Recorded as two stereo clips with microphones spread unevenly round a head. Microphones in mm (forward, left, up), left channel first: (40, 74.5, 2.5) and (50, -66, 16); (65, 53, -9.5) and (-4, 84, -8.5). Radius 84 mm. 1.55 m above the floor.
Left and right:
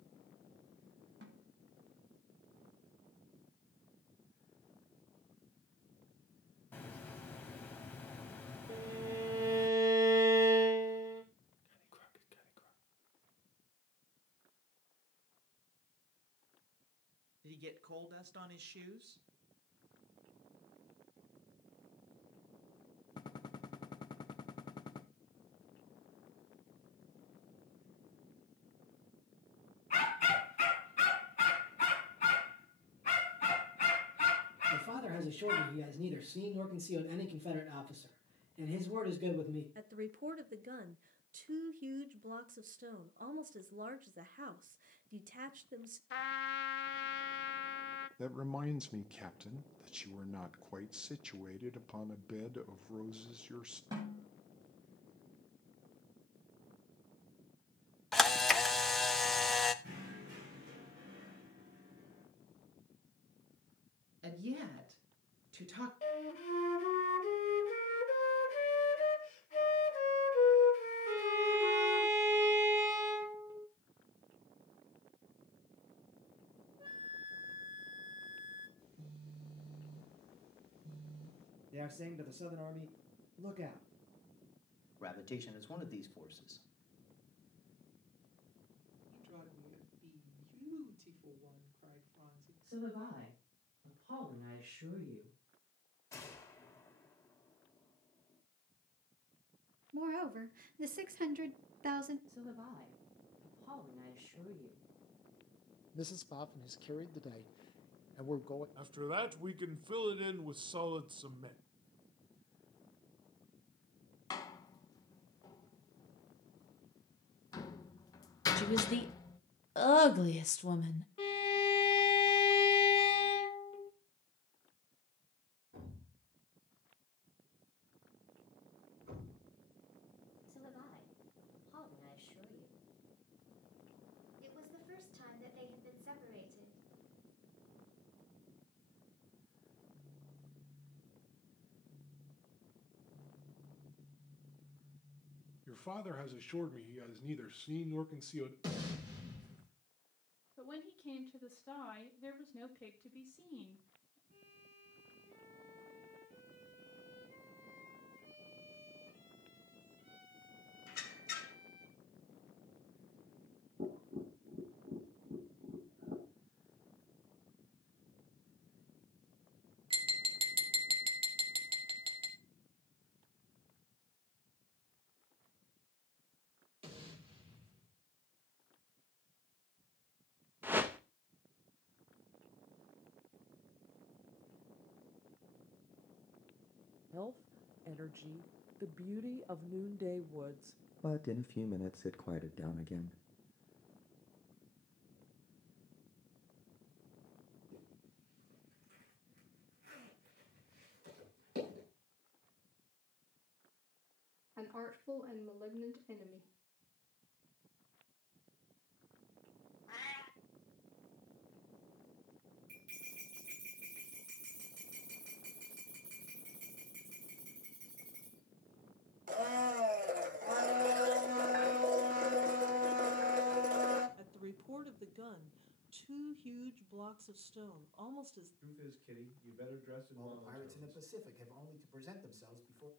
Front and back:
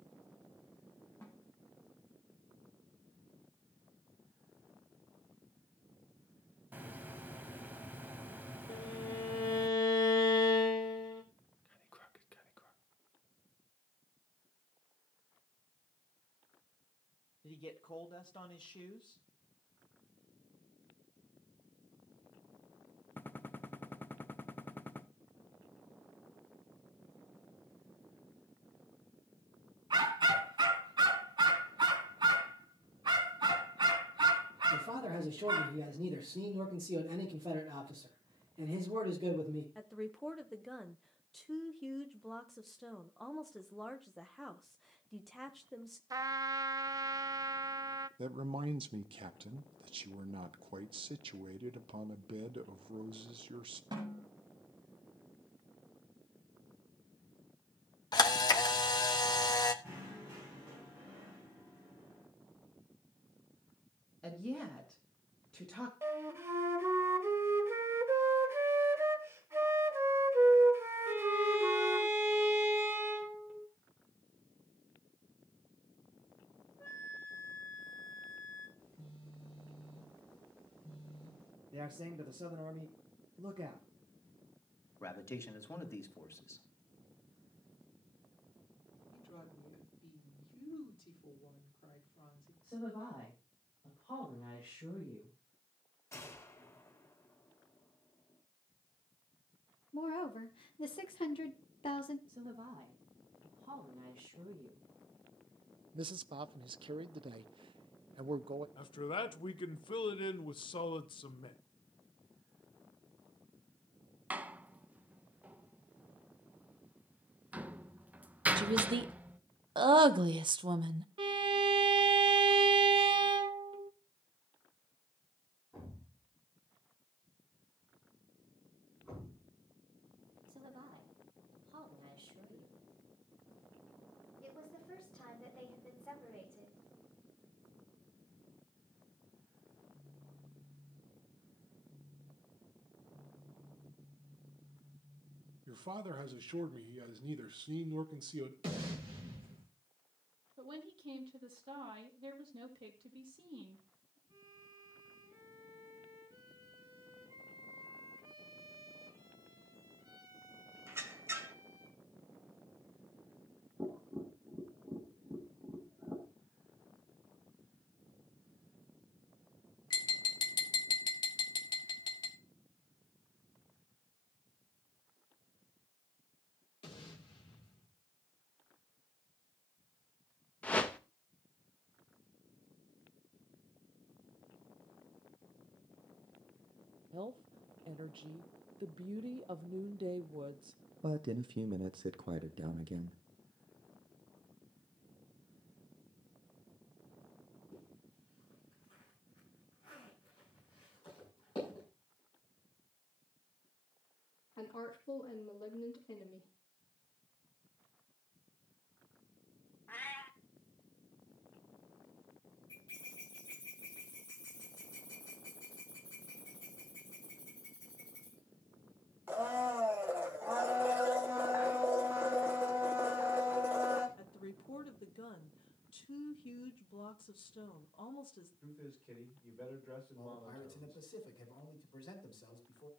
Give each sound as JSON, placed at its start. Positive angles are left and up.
{"t": 1.2, "sound": "a snare drum", "azimuth_deg": -100, "distance_m": 1.5}
{"t": 6.7, "sound": "a hiss", "azimuth_deg": 170, "distance_m": 1.4}
{"t": 8.7, "sound": "a violin", "azimuth_deg": -25, "distance_m": 2.5}
{"t": 11.7, "sound": "whispering", "azimuth_deg": 50, "distance_m": 1.4}
{"t": 17.4, "sound": "a man speaking", "azimuth_deg": -90, "distance_m": 1.2}
{"t": 23.2, "sound": "a gunshot", "azimuth_deg": 35, "distance_m": 0.8}
{"t": 29.9, "sound": "a dog barking", "azimuth_deg": 150, "distance_m": 4.0}
{"t": 34.7, "sound": "a man speaking", "azimuth_deg": -145, "distance_m": 3.5}
{"t": 39.8, "sound": "a woman speaking", "azimuth_deg": -115, "distance_m": 0.8}
{"t": 46.1, "sound": "a trumpet", "azimuth_deg": 110, "distance_m": 0.6}
{"t": 48.2, "sound": "a man speaking", "azimuth_deg": -170, "distance_m": 0.6}
{"t": 53.9, "sound": "a snare drum", "azimuth_deg": -155, "distance_m": 5.5}
{"t": 58.1, "sound": "a camera shutter", "azimuth_deg": 5, "distance_m": 1.5}
{"t": 59.8, "sound": "knocking", "azimuth_deg": -125, "distance_m": 6.5}
{"t": 64.2, "sound": "a woman speaking", "azimuth_deg": -110, "distance_m": 2.5}
{"t": 66.0, "sound": "a flute", "azimuth_deg": 120, "distance_m": 1.7}
{"t": 71.1, "sound": "a violin", "azimuth_deg": -135, "distance_m": 1.3}
{"t": 76.8, "sound": "a flute", "azimuth_deg": -70, "distance_m": 1.2}
{"t": 78.8, "sound": "a phone buzzing", "azimuth_deg": -100, "distance_m": 6.5}
{"t": 81.7, "sound": "a man speaking", "azimuth_deg": -145, "distance_m": 1.0}
{"t": 85.0, "sound": "a man speaking", "azimuth_deg": 30, "distance_m": 2.5}
{"t": 89.1, "sound": "a woman speaking", "azimuth_deg": -50, "distance_m": 4.0}
{"t": 92.6, "sound": "a woman speaking", "azimuth_deg": -90, "distance_m": 6.5}
{"t": 96.1, "sound": "a gunshot", "azimuth_deg": 25, "distance_m": 3.0}
{"t": 99.9, "sound": "a woman speaking", "azimuth_deg": -60, "distance_m": 0.8}
{"t": 102.3, "sound": "a woman speaking", "azimuth_deg": -160, "distance_m": 1.8}
{"t": 105.9, "sound": "a man speaking", "azimuth_deg": 160, "distance_m": 0.5}
{"t": 108.8, "sound": "a man speaking", "azimuth_deg": -30, "distance_m": 0.8}
{"t": 114.3, "sound": "a door slam", "azimuth_deg": 135, "distance_m": 0.7}
{"t": 118.6, "sound": "a woman speaking", "azimuth_deg": 145, "distance_m": 0.9}
{"t": 121.2, "sound": "a violin", "azimuth_deg": 155, "distance_m": 1.0}
{"t": 125.7, "sound": "a thud", "azimuth_deg": -115, "distance_m": 6.0}
{"t": 130.5, "sound": "a woman speaking", "azimuth_deg": 165, "distance_m": 3.5}
{"t": 134.4, "sound": "a woman speaking", "azimuth_deg": -110, "distance_m": 5.0}
{"t": 139.7, "sound": "a phone buzzing", "azimuth_deg": -120, "distance_m": 9.0}
{"t": 145.7, "sound": "a man speaking", "azimuth_deg": 180, "distance_m": 1.0}
{"t": 148.6, "sound": "an explosion", "azimuth_deg": -155, "distance_m": 1.9}
{"t": 150.6, "sound": "a woman speaking", "azimuth_deg": 175, "distance_m": 2.0}
{"t": 154.3, "sound": "a violin", "azimuth_deg": -140, "distance_m": 5.5}
{"t": 160.9, "sound": "a squeak", "azimuth_deg": 105, "distance_m": 2.0}
{"t": 163.8, "sound": "tapping", "azimuth_deg": -130, "distance_m": 2.0}
{"t": 169.9, "sound": "tapping", "azimuth_deg": -45, "distance_m": 1.8}
{"t": 176.8, "sound": "an explosion", "azimuth_deg": -35, "distance_m": 3.0}
{"t": 180.6, "sound": "a whoosh", "azimuth_deg": -60, "distance_m": 0.8}
{"t": 187.1, "sound": "a woman speaking", "azimuth_deg": -160, "distance_m": 0.5}
{"t": 191.0, "sound": "a man speaking", "azimuth_deg": 175, "distance_m": 0.5}
{"t": 197.7, "sound": "a zipper", "azimuth_deg": -85, "distance_m": 8.0}
{"t": 204.6, "sound": "a woman speaking", "azimuth_deg": -20, "distance_m": 2.5}
{"t": 209.9, "sound": "a cat meowing", "azimuth_deg": 35, "distance_m": 1.5}
{"t": 212.7, "sound": "cutlery clinking", "azimuth_deg": -90, "distance_m": 9.5}
{"t": 219.3, "sound": "a blender", "azimuth_deg": -130, "distance_m": 0.9}
{"t": 224.2, "sound": "a woman speaking", "azimuth_deg": -35, "distance_m": 1.2}
{"t": 228.6, "sound": "a man speaking", "azimuth_deg": -110, "distance_m": 5.5}
{"t": 230.2, "sound": "a man speaking", "azimuth_deg": -20, "distance_m": 3.0}